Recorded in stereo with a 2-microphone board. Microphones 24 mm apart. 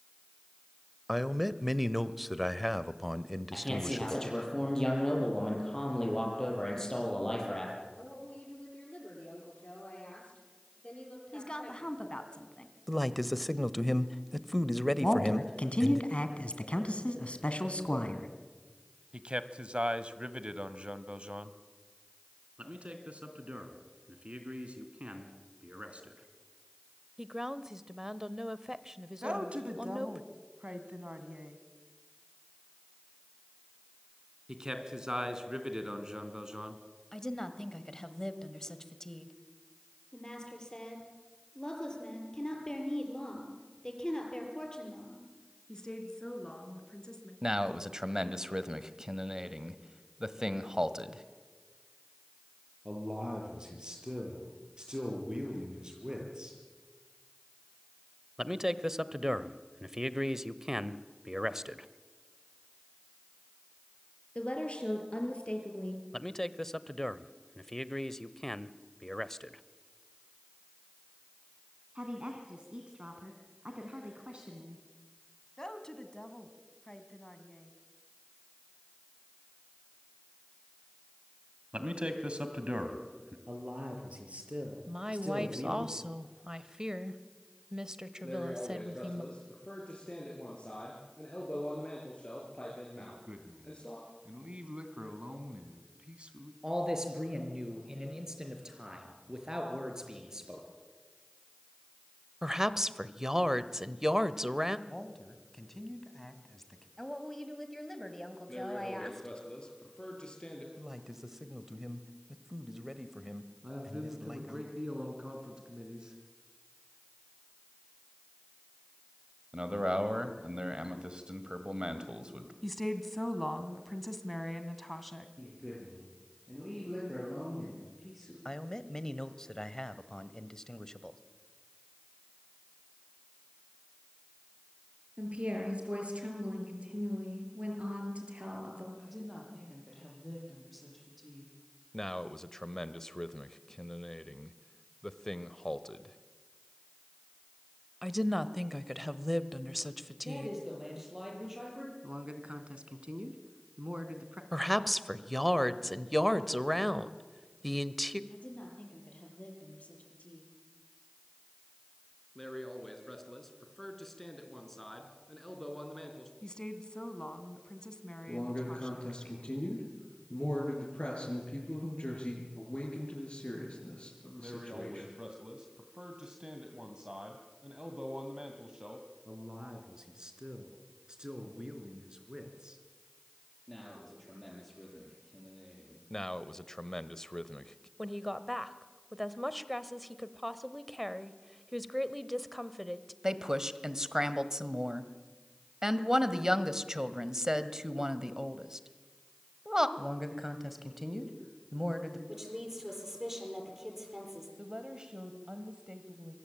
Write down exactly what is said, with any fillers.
I omit many notes that I have upon I can't see how such indistinguishable. a reformed young noblewoman calmly walked over and stole a life raft. "What will you do with your liberty, Uncle Joe?" I asked. Then he looked He's got the hump uptight. about something. The light is a signal to him that food is ready for him. Walter continued and to act as the Countess's especial squire. He kept his eyes riveted on Jean Valjean. Let me take this up to Durham, and if he agrees, you can be arrested. He grounds his demand on no affection of his Go own. to the on devil, no... cried Thénardier. He kept his eyes riveted on Jean Valjean. I did not think I could have lived under such fatigue. The master said, "Loveless men cannot bear need long. They cannot bear fortune long." He stayed so long, the princess... Now it was a tremendous rhythmic cannonading. The thing halted. Alive was he still, still wielding his wits. Let me take this up to Durham, and if he agrees, you can be arrested. The letter showed unmistakably. Let me take this up to Durham, and if he agrees, you can be arrested. Having acted as eavesdropper, I could hardly question him. Go to the devil, cried Thénardier. Let me take this up to Durham. Alive was he still. My still wife's reading. Also, I fear, Mister Travilla said with him. Preferred to stand at one side, an elbow on the mantel shelf, pipe in mouth. Goodness. And stop. And leave liquor alone and peacefully. All this Brian knew in an instant of time, without words being spoken. Perhaps for yards and yards around. Walter continued to act as the... And what will you do with your liberty, Uncle Joe? I asked. Preferred to stand at... The light is a signal to him that food is ready for him. I have visited a great deal on conference committees. Another hour, and their amethyst and purple mantles would... He stayed so long, the Princess Mary and Natasha... Eat good, and leave liquor alone in peace. I omit many notes that I have upon indistinguishable. And Pierre, his voice trembling continually, went on to tell of the... I did not think I could have lived under such fatigue. Now it was a tremendous rhythmic cannonading. The thing halted. I did not think I could have lived under such fatigue. That is the landslide, Richard. The longer the contest continued, the more did the... Pre Perhaps for yards and yards around, the interior... I did not think I could have lived under such fatigue. Larry, always restless, preferred to stand at one side, an elbow on the mantel. He stayed so long, the Princess Mary... The longer the contest continued, the more did the press and the people of New Jersey awaken to the seriousness of the Larry, situation. Always restless, preferred to stand at one side, an elbow on the mantel shelf. Alive was he still, still wielding his wits. Now it was a tremendous rhythmic cannonading. Now it was a tremendous rhythmic... When he got back, with as much grass as he could possibly carry, he was greatly discomfited. They pushed and scrambled some more, and one of the youngest children said to one of the oldest, "Well, the longer the contest continued, the more did the..." Which leads to a suspicion that the kid's fences... The letter showed unmistakably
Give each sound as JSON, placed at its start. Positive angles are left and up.
{"t": 1.1, "sound": "a man speaking", "side_deg": -5, "distance_m": 0.9}
{"t": 3.5, "sound": "a man speaking", "side_deg": 20, "distance_m": 9.0}
{"t": 8.0, "sound": "a woman speaking", "side_deg": 70, "distance_m": 10.0}
{"t": 11.3, "sound": "a woman speaking", "side_deg": 40, "distance_m": 3.0}
{"t": 12.9, "sound": "a man speaking", "side_deg": 5, "distance_m": 1.0}
{"t": 15.0, "sound": "a man speaking", "side_deg": 65, "distance_m": 3.0}
{"t": 19.1, "sound": "a man speaking", "side_deg": -50, "distance_m": 1.3}
{"t": 22.6, "sound": "a man speaking", "side_deg": -65, "distance_m": 4.0}
{"t": 27.2, "sound": "a woman speaking", "side_deg": -20, "distance_m": 0.9}
{"t": 29.2, "sound": "a woman speaking", "side_deg": -60, "distance_m": 3.0}
{"t": 34.5, "sound": "a man speaking", "side_deg": -35, "distance_m": 3.0}
{"t": 37.1, "sound": "a woman speaking", "side_deg": 25, "distance_m": 1.9}
{"t": 40.1, "sound": "a woman speaking", "side_deg": 35, "distance_m": 7.5}
{"t": 45.7, "sound": "a woman speaking", "side_deg": 30, "distance_m": 4.5}
{"t": 47.4, "sound": "a man speaking", "side_deg": -30, "distance_m": 1.5}
{"t": 52.9, "sound": "a man speaking", "side_deg": -40, "distance_m": 8.0}
{"t": 58.4, "sound": "a man speaking", "side_deg": -20, "distance_m": 0.9}
{"t": 64.3, "sound": "a woman speaking", "side_deg": 55, "distance_m": 5.0}
{"t": 66.1, "sound": "a man speaking", "side_deg": 15, "distance_m": 0.9}
{"t": 72.0, "sound": "a woman speaking", "side_deg": -45, "distance_m": 3.0}
{"t": 75.6, "sound": "a woman speaking", "side_deg": 30, "distance_m": 2.5}
{"t": 81.7, "sound": "a man speaking", "side_deg": -55, "distance_m": 2.5}
{"t": 83.5, "sound": "a man speaking", "side_deg": -75, "distance_m": 5.5}
{"t": 84.9, "sound": "a woman speaking", "side_deg": -30, "distance_m": 1.4}
{"t": 88.2, "sound": "a man speaking", "side_deg": 50, "distance_m": 5.5}
{"t": 93.0, "sound": "a man speaking", "side_deg": -55, "distance_m": 3.0}
{"t": 96.6, "sound": "a man speaking", "side_deg": -30, "distance_m": 4.5}
{"t": 102.4, "sound": "a woman speaking", "side_deg": -15, "distance_m": 1.0}
{"t": 104.9, "sound": "a man speaking", "side_deg": 10, "distance_m": 2.5}
{"t": 107.0, "sound": "a woman speaking", "side_deg": 15, "distance_m": 2.0}
{"t": 108.5, "sound": "a man speaking", "side_deg": 40, "distance_m": 6.0}
{"t": 110.8, "sound": "a man speaking", "side_deg": -15, "distance_m": 1.5}
{"t": 113.6, "sound": "a man speaking", "side_deg": -40, "distance_m": 4.0}
{"t": 119.5, "sound": "a man speaking", "side_deg": -40, "distance_m": 1.8}
{"t": 122.6, "sound": "a woman speaking", "side_deg": 0, "distance_m": 1.9}
{"t": 125.4, "sound": "a man speaking", "side_deg": -5, "distance_m": 8.0}
{"t": 128.4, "sound": "a man speaking", "side_deg": 30, "distance_m": 1.4}
{"t": 135.2, "sound": "a woman speaking", "side_deg": -60, "distance_m": 5.5}
{"t": 139.0, "sound": "a woman speaking", "side_deg": -5, "distance_m": 10.0}
{"t": 141.9, "sound": "a man speaking", "side_deg": 20, "distance_m": 0.9}
{"t": 148.0, "sound": "a woman speaking", "side_deg": 0, "distance_m": 1.2}
{"t": 150.2, "sound": "a man speaking", "side_deg": -20, "distance_m": 9.5}
{"t": 152.0, "sound": "a man speaking", "side_deg": -55, "distance_m": 2.5}
{"t": 154.5, "sound": "a woman speaking", "side_deg": 5, "distance_m": 1.0}
{"t": 158.3, "sound": "a woman speaking", "side_deg": 80, "distance_m": 7.5}
{"t": 162.3, "sound": "a man speaking", "side_deg": 10, "distance_m": 4.0}
{"t": 166.4, "sound": "a woman speaking", "side_deg": 40, "distance_m": 3.0}
{"t": 168.3, "sound": "a man speaking", "side_deg": 60, "distance_m": 6.5}
{"t": 174.4, "sound": "a man speaking", "side_deg": -30, "distance_m": 2.5}
{"t": 179.2, "sound": "a man speaking", "side_deg": -30, "distance_m": 4.5}
{"t": 183.7, "sound": "a man speaking", "side_deg": 10, "distance_m": 7.5}
{"t": 186.1, "sound": "a man speaking", "side_deg": 25, "distance_m": 1.0}
{"t": 188.0, "sound": "a woman speaking", "side_deg": 5, "distance_m": 1.2}
{"t": 193.2, "sound": "a woman speaking", "side_deg": -20, "distance_m": 1.5}
{"t": 200.0, "sound": "a man speaking", "side_deg": 0, "distance_m": 1.8}
{"t": 202.3, "sound": "a woman speaking", "side_deg": -15, "distance_m": 9.0}
{"t": 204.6, "sound": "a woman speaking", "side_deg": -40, "distance_m": 1.9}